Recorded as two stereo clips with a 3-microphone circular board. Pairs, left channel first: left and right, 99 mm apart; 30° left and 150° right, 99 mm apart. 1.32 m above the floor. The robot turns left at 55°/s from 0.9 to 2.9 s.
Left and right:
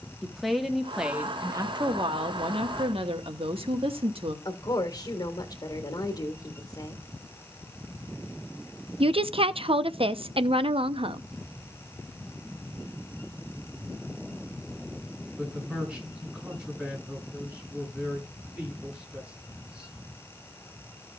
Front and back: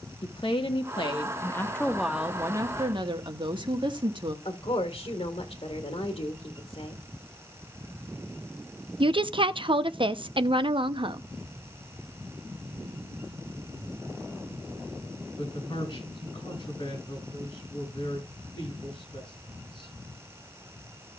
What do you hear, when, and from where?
0.2 s a woman speaking: straight ahead, 1.5 m; by 4.3 s 110° right, 1.5 m
4.5 s a woman speaking: 40° left, 1.6 m
9.0 s a woman speaking: 115° right, 0.7 m
15.4 s a man speaking: 10° right, 7 m